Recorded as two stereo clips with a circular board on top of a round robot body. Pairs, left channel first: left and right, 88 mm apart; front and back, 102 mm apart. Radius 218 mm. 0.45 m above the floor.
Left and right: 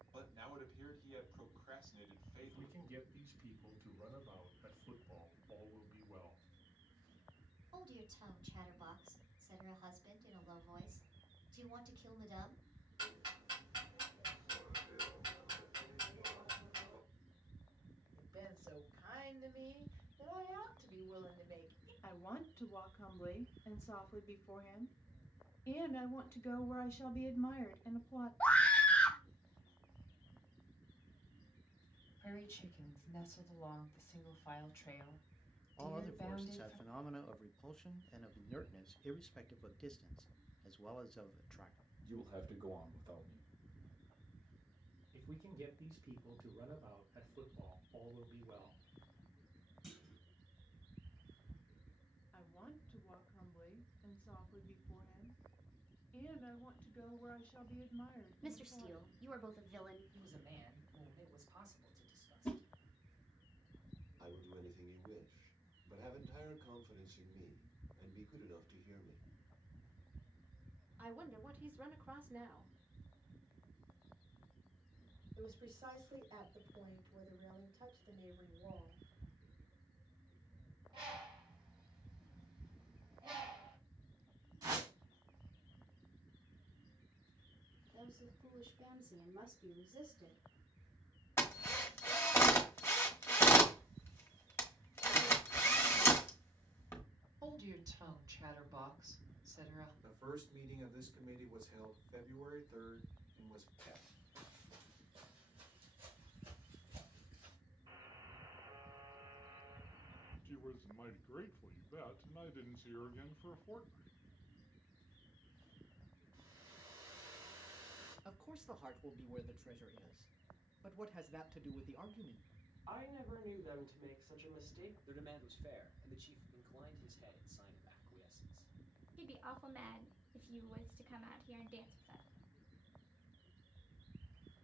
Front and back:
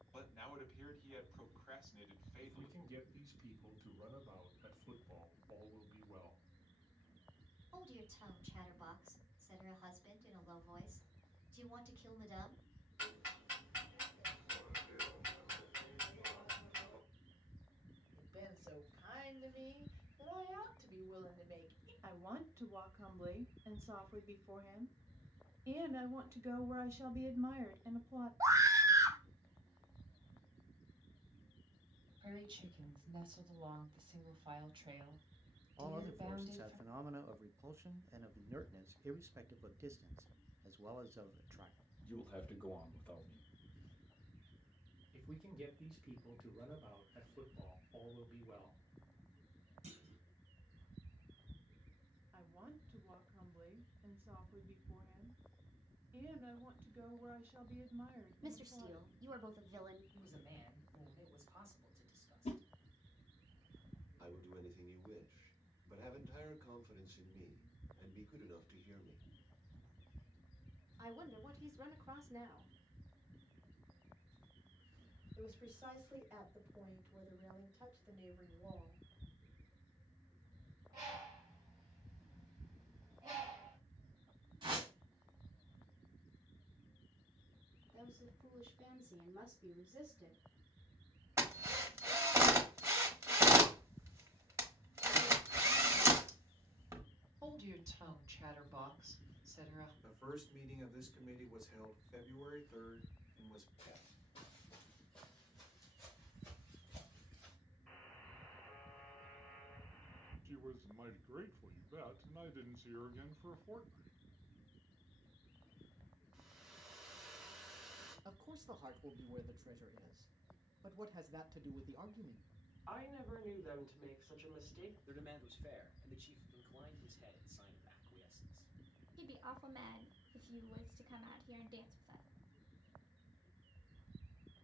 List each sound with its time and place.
0.1 s a man speaking: 95° right, 3 m
2.4 s a man speaking: 140° right, 1.9 m
7.7 s a woman speaking: 110° right, 3.5 m
13.0 s ticking: 105° right, 3.5 m
18.1 s a woman speaking: 130° right, 1.8 m
22.0 s a woman speaking: 135° left, 1.2 m
28.4 s a scream: 155° left, 0.9 m
32.2 s a woman speaking: 150° left, 1.4 m
35.8 s a man speaking: 165° left, 0.7 m
42.0 s a man speaking: 75° right, 2.5 m
45.1 s a man speaking: 100° right, 1.4 m
49.8 s a clunk: straight behind, 1.1 m
52.3 s a woman speaking: 140° left, 1.0 m
58.4 s a woman speaking: 170° right, 1.1 m
60.1 s a man speaking: 120° right, 2.5 m
62.5 s a whoosh: 15° left, 0.6 m
64.2 s a man speaking: 115° right, 3 m
71.0 s a woman speaking: 145° right, 1.5 m
75.4 s a woman speaking: 105° right, 3.5 m
80.9 s a bird: 130° right, 0.5 m
84.6 s a whoosh: 135° right, 1.7 m
87.8 s a woman speaking: 110° right, 3 m
91.4 s a drill: 135° left, 1.3 m
97.4 s a woman speaking: 125° right, 2.0 m
100.0 s a man speaking: 95° right, 1.9 m
103.8 s footsteps: 25° left, 0.8 m; by 107.5 s 100° right, 4 m
107.9 s a buzzer: 90° right, 2.5 m
110.5 s a man speaking: 135° left, 0.9 m
116.3 s a hair dryer: 105° right, 3 m
118.2 s a man speaking: 165° right, 0.9 m
122.9 s a woman speaking: 95° right, 3.5 m
125.1 s a man speaking: 115° right, 1.9 m
129.2 s a woman speaking: 155° right, 1.1 m